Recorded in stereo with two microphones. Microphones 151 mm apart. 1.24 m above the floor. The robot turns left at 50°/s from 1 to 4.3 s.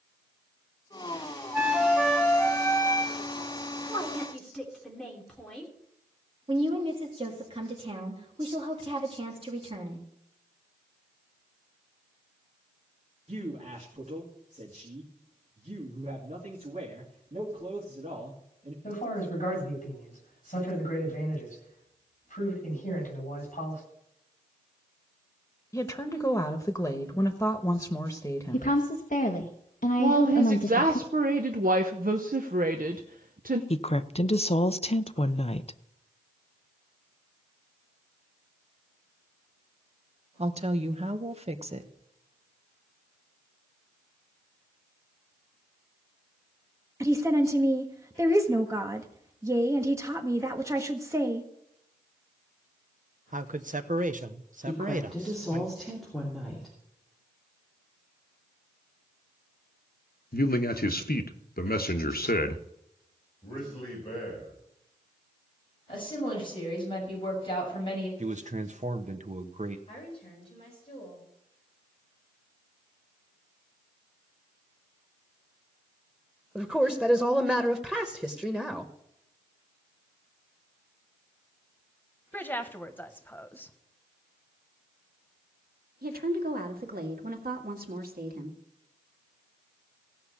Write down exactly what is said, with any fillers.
Why can't you stick to the main point? When you and Missus Joseph come to town, we shall hope to have a chance to return. You, Ashputtel, said she, you who have nothing to wear, no clothes at all, and so far as regards the Athenians, such are the great advantages proved inherent in the wise policy. He had turned to go out of the glade when a thought once more stayed him. He promises fairly, and I While hope his exasperated wife vociferated to... He crept into Saul's tent one night. I'll tell you how we'll fix it. And he said unto me, There is no God. Yea, and he taught me that which I should say. How could separation separate us? He crept into Saul's tent one night. Kneeling at his feet, the messenger said, Grizzly bear. A similar series might be worked out for many. He was transformed into a great... I returned to my stool. Of course, that is all a matter of past history now. Bridge afterwards, I suppose. He had turned to go out of the glade when a thought once more stayed him.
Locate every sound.
1.5 s a flute: 160° right, 0.7 m; by 3.2 s 115° left, 0.7 m
3.9 s a woman speaking: 25° left (ahead or behind), 3.5 m; by 5.7 s 5° left (ahead or behind), 3.5 m
6.5 s a woman speaking: 40° right (ahead or behind), 3 m
13.3 s a man speaking: 50° right (ahead or behind), 3 m
18.8 s a man speaking: 55° left (ahead or behind), 9 m
25.7 s a woman speaking: 20° left (ahead or behind), 0.9 m
28.5 s a woman speaking: 65° left (ahead or behind), 1.1 m
30.0 s a woman speaking: 70° right (ahead or behind), 0.9 m
33.7 s a woman speaking: 40° left (ahead or behind), 0.6 m
40.4 s a woman speaking: 45° right (ahead or behind), 1.1 m
47.0 s a woman speaking: 20° right (ahead or behind), 1.6 m
53.3 s a man speaking: 60° right (ahead or behind), 0.8 m
54.7 s a woman speaking: centre (ahead or behind), 2.5 m
60.3 s a man speaking: 90° left, 1.1 m
63.4 s a man speaking: 35° left (ahead or behind), 5 m
65.9 s a woman speaking: 35° left (ahead or behind), 6 m
68.2 s a man speaking: 55° right (ahead or behind), 1.1 m
69.9 s a woman speaking: 40° left (ahead or behind), 5.5 m
76.5 s a man speaking: 5° right (ahead or behind), 1.1 m
82.3 s a woman speaking: 10° left (ahead or behind), 1.1 m
86.0 s a woman speaking: 90° right, 1.8 m